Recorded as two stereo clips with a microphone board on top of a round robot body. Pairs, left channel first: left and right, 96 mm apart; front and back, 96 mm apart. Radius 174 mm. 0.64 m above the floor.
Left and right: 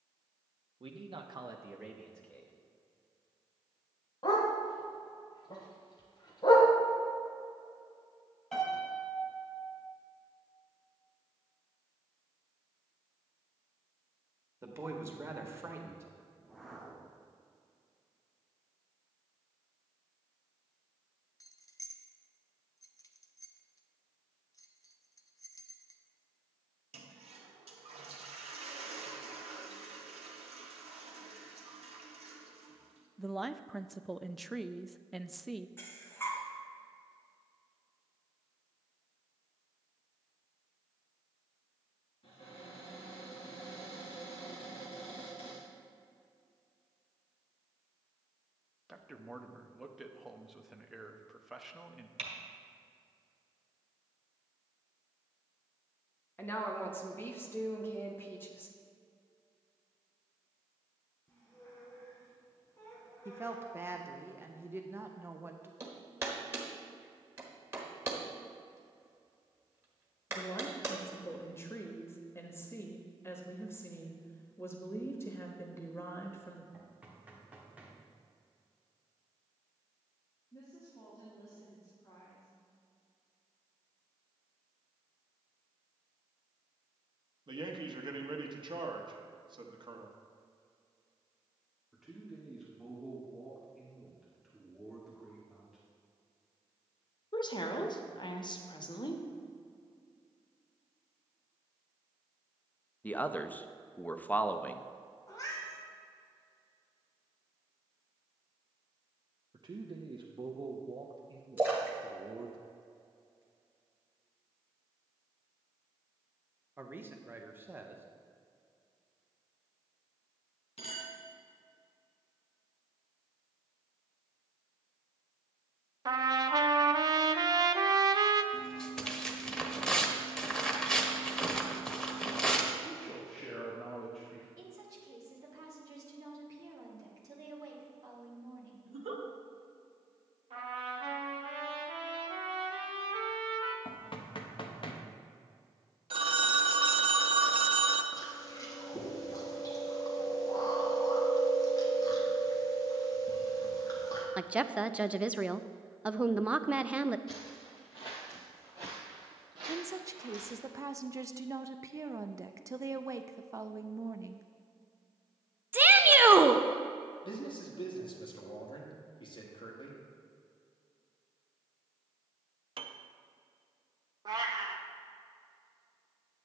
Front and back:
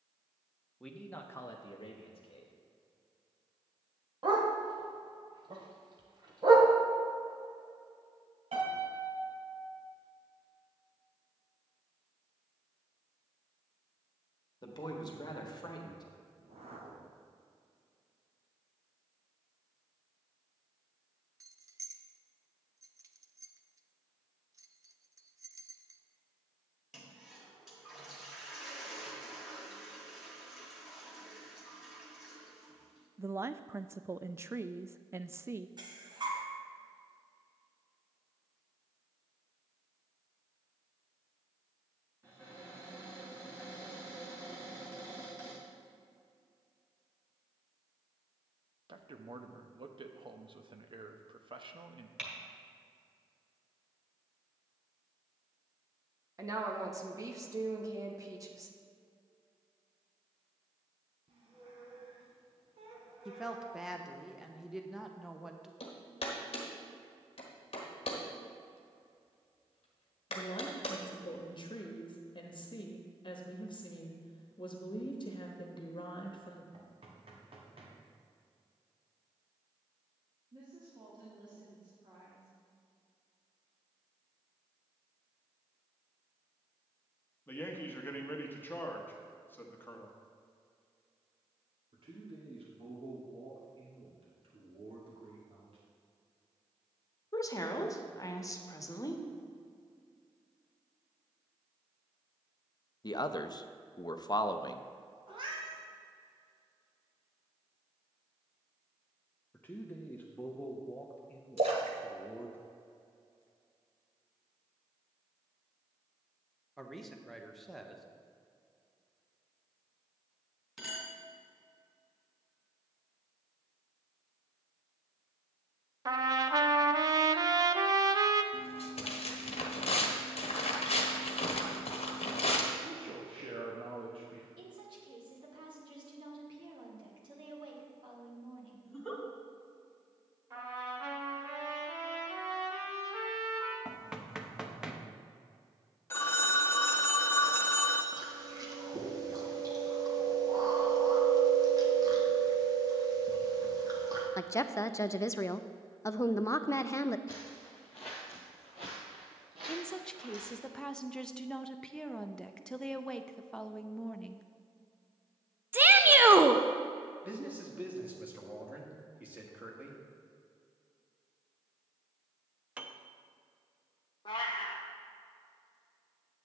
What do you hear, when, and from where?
0.8 s a man speaking: 85° right, 1.1 m; by 2.5 s 20° left, 1.2 m
4.2 s a dog barking: 135° left, 1.2 m
8.5 s a piano: 175° left, 3 m
14.6 s a man speaking: 30° right, 1.5 m
16.4 s a whoosh: straight behind, 1.1 m
21.4 s keys jangling: 135° left, 0.8 m
26.9 s a toilet flushing: 95° right, 1.2 m
33.2 s a woman speaking: 175° left, 0.5 m
35.8 s breathing: 150° left, 1.5 m
42.2 s a cupboard door: 120° left, 3 m
48.9 s a man speaking: straight behind, 0.9 m
52.2 s typing on a keyboard: 100° right, 1.6 m
56.4 s a woman speaking: 145° left, 1.4 m
61.3 s a squeak: 160° left, 1.5 m
63.2 s a woman speaking: 100° right, 1.0 m
65.8 s hammering: 25° right, 1.2 m
70.3 s a woman speaking: 30° left, 1.1 m
76.7 s knocking: 165° right, 1.7 m
80.5 s a woman speaking: 145° left, 2 m
87.5 s a man speaking: 65° right, 1.3 m
91.9 s a man speaking: straight behind, 2.5 m
97.3 s a woman speaking: 55° left, 1.1 m
103.0 s a man speaking: 20° left, 0.7 m
105.3 s a cat meowing: 145° left, 1.7 m
109.5 s a man speaking: 70° right, 0.9 m
111.6 s a splash: 165° right, 0.5 m
116.8 s a man speaking: 85° right, 1.0 m
120.8 s a clink: 95° left, 3 m
126.0 s a trumpet: 135° right, 0.6 m
128.5 s tearing paper: 5° left, 1.0 m
132.8 s a man speaking: 175° left, 1.4 m
134.6 s a woman speaking: 145° right, 2 m
138.8 s a giggle: 85° right, 1.2 m
140.5 s a trumpet: 120° right, 1.8 m
143.8 s knocking: 100° left, 1.0 m
146.1 s a phone ringing: 65° right, 0.7 m
148.1 s chewing: 135° left, 1.7 m
154.4 s a woman speaking: 25° right, 0.5 m
157.3 s footsteps: 60° left, 0.9 m; by 160.6 s 135° right, 1.7 m
159.7 s a woman speaking: 75° right, 0.6 m
165.7 s a shout: 135° right, 0.6 m
167.2 s a man speaking: 110° left, 1.8 m
172.8 s a piano: 105° right, 0.7 m
174.2 s a cat meowing: 40° right, 0.7 m